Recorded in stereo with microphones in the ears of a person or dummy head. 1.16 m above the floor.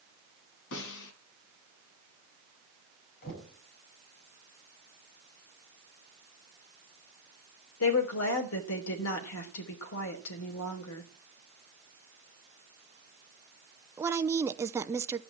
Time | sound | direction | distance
0.7 | a snare drum | 75° left (ahead or behind) | 3 m
3.2 | knocking | 50° left (ahead or behind) | 7 m
7.8 | a woman speaking | 85° left | 3.5 m
14.0 | a woman speaking | 15° right (ahead or behind) | 0.6 m